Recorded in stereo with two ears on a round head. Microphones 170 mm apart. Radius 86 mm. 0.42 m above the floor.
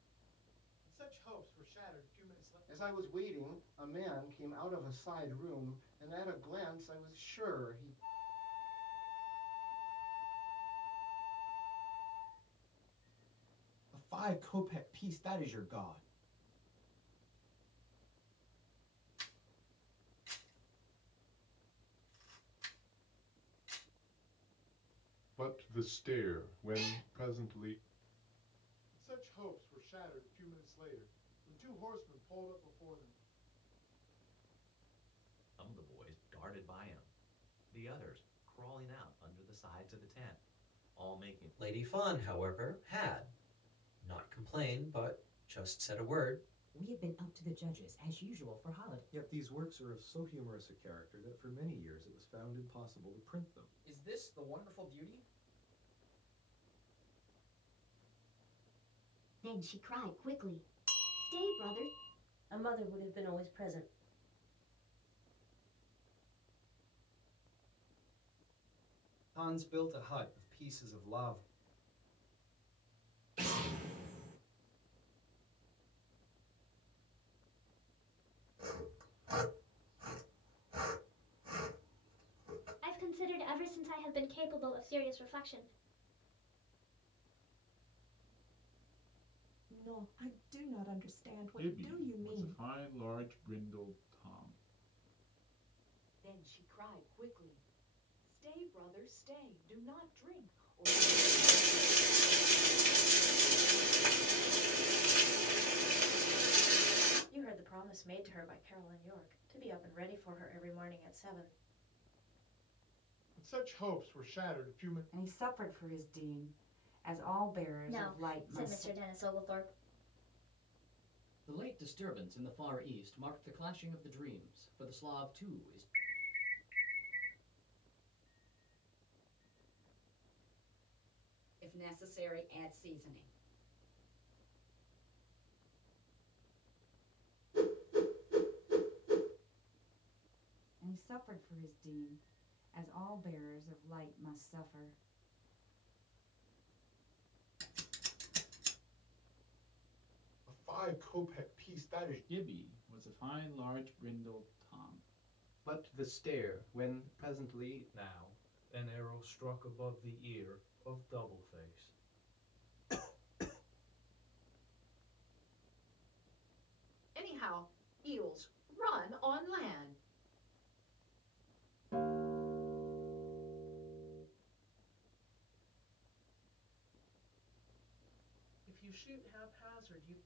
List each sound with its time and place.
0.8 s a man speaking: 45° right (ahead or behind), 1.4 m
2.7 s a man speaking: 25° right (ahead or behind), 1.5 m
8.0 s a flute: 40° left (ahead or behind), 0.6 m
13.9 s a man speaking: 25° right (ahead or behind), 0.9 m
19.2 s a camera shutter: 20° right (ahead or behind), 1.2 m
25.4 s a man speaking: 5° left (ahead or behind), 1.3 m
26.7 s a cat meowing: 50° right (ahead or behind), 0.7 m
28.9 s a man speaking: 20° left (ahead or behind), 1.1 m
35.6 s a man speaking: 5° right (ahead or behind), 1.0 m
41.6 s a man speaking: 35° right (ahead or behind), 1.7 m
46.7 s a woman speaking: 15° right (ahead or behind), 0.8 m
49.1 s a man speaking: 20° right (ahead or behind), 0.7 m
53.9 s a man speaking: 20° right (ahead or behind), 1.5 m
59.4 s a woman speaking: 20° right (ahead or behind), 1.2 m
60.9 s a bell: 10° right (ahead or behind), 1.0 m
62.5 s a woman speaking: 40° right (ahead or behind), 1.7 m
69.3 s a man speaking: 45° right (ahead or behind), 1.7 m
73.4 s an explosion: 45° right (ahead or behind), 0.6 m
78.6 s sawing: 30° right (ahead or behind), 1.0 m
82.8 s a woman speaking: 30° right (ahead or behind), 1.5 m
89.7 s a woman speaking: 20° right (ahead or behind), 0.8 m
91.6 s a man speaking: 10° right (ahead or behind), 1.3 m
96.2 s a woman speaking: 15° right (ahead or behind), 1.2 m
100.8 s frying: 45° right (ahead or behind), 1.4 m
107.3 s a woman speaking: 5° right (ahead or behind), 1.5 m
113.4 s a man speaking: 5° left (ahead or behind), 1.1 m
115.1 s a woman speaking: 15° right (ahead or behind), 1.6 m
117.9 s a woman speaking: 25° right (ahead or behind), 1.2 m
121.5 s a man speaking: 30° right (ahead or behind), 0.9 m
125.9 s an alarm: 5° right (ahead or behind), 1.1 m
131.6 s a woman speaking: 50° right (ahead or behind), 1.3 m
137.5 s a whoosh: 80° right, 1.1 m
140.8 s a woman speaking: 25° right (ahead or behind), 0.8 m
147.6 s scissors: 75° right (ahead or behind), 0.7 m
150.5 s a man speaking: 15° right (ahead or behind), 1.4 m
152.3 s a man speaking: 25° right (ahead or behind), 0.8 m
155.7 s a man speaking: 15° left (ahead or behind), 1.4 m
157.9 s a man speaking: 10° right (ahead or behind), 1.3 m
162.9 s a cough: 20° left (ahead or behind), 0.8 m
167.2 s a woman speaking: 10° right (ahead or behind), 1.2 m
171.9 s a guitar: 45° right (ahead or behind), 0.9 m
178.7 s a woman speaking: 10° right (ahead or behind), 1.2 m